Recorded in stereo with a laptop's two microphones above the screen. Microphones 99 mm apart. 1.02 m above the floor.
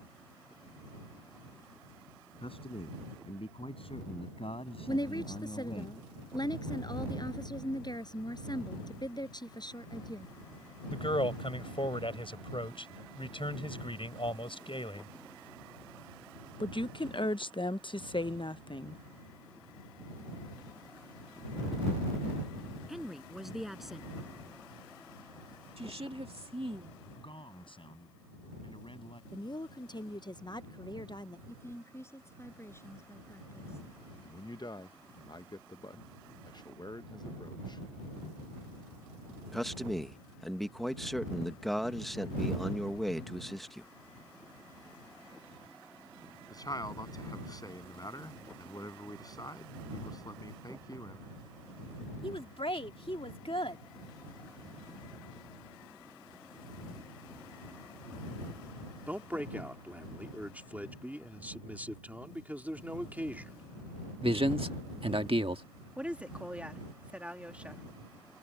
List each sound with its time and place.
2.4 s a man speaking: 65° left (ahead or behind); by 5.9 s 80° left
4.9 s a woman speaking: 45° left (ahead or behind)
10.9 s a man speaking: 60° left (ahead or behind)
16.6 s a woman speaking: 55° left (ahead or behind)
22.9 s a woman speaking: centre (ahead or behind)
25.8 s a woman speaking: 75° right (ahead or behind)
27.1 s a man speaking: 60° left (ahead or behind)
29.3 s a woman speaking: 50° left (ahead or behind)
31.5 s a woman speaking: 25° left (ahead or behind)
34.2 s a man speaking: 50° left (ahead or behind)
39.5 s a man speaking: centre (ahead or behind)
46.5 s a man speaking: 40° left (ahead or behind)
52.2 s a woman speaking: 65° left (ahead or behind)
59.1 s a man speaking: 20° right (ahead or behind)
64.2 s a man speaking: 65° right (ahead or behind)
66.0 s a woman speaking: 15° right (ahead or behind)